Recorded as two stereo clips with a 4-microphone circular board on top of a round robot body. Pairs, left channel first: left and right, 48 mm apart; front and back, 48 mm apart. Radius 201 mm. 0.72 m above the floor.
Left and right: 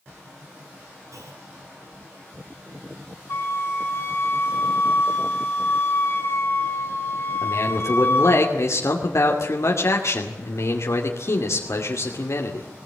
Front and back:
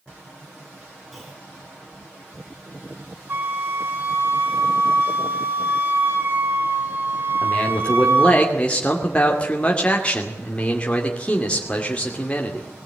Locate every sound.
1.1 s a clunk: 95° right, 6.5 m
3.3 s a flute: 135° left, 2 m
7.4 s a man speaking: 70° left, 2.5 m